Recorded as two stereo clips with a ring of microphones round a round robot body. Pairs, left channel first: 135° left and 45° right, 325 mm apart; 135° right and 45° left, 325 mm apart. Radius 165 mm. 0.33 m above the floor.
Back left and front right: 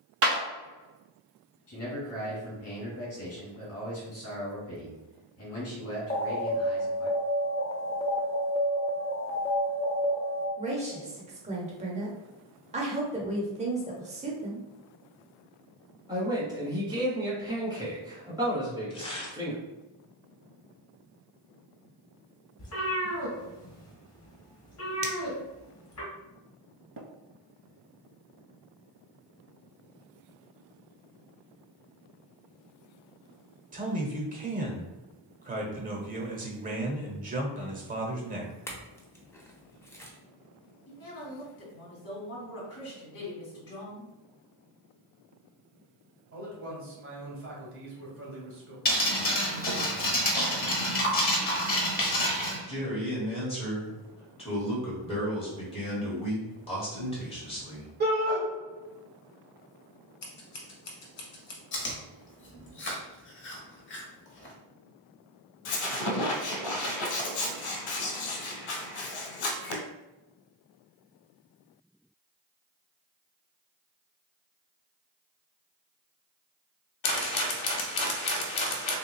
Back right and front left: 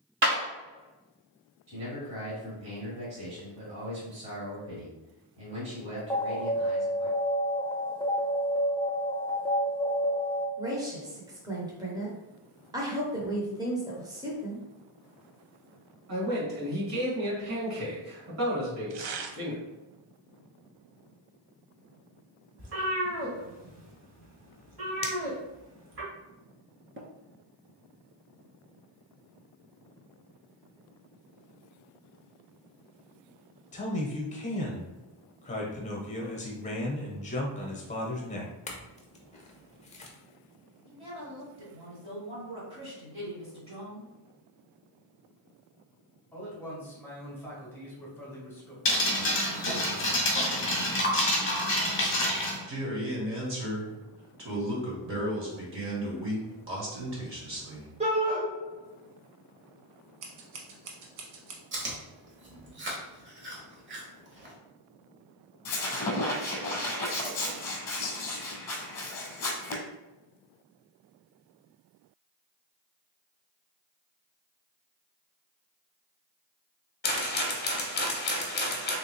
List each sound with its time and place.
0.2 s a clap: straight ahead, 1.6 m
1.7 s a man speaking: 110° left, 1.6 m
6.1 s an alarm: 170° left, 0.6 m
10.6 s a woman speaking: 15° right, 0.9 m
16.1 s a man speaking: 30° left, 2.0 m
18.9 s tearing paper: 60° left, 0.6 m
22.6 s a cat meowing: 90° left, 1.5 m
25.0 s a finger snap: 85° right, 0.8 m
27.0 s tapping: 15° right, 0.8 m
33.7 s a man speaking: 85° right, 1.0 m
38.7 s a clink: 155° right, 0.7 m
40.9 s a woman speaking: 110° left, 1.7 m
46.3 s a man speaking: 55° right, 1.8 m
48.9 s dripping: 170° right, 1.0 m
52.7 s a man speaking: 70° left, 1.5 m
58.0 s a shout: 10° right, 1.2 m
60.2 s scissors: 75° left, 0.9 m
61.7 s chewing: 90° left, 1.1 m
65.7 s a squeak: 160° left, 1.2 m
77.0 s a rattle: 165° left, 0.8 m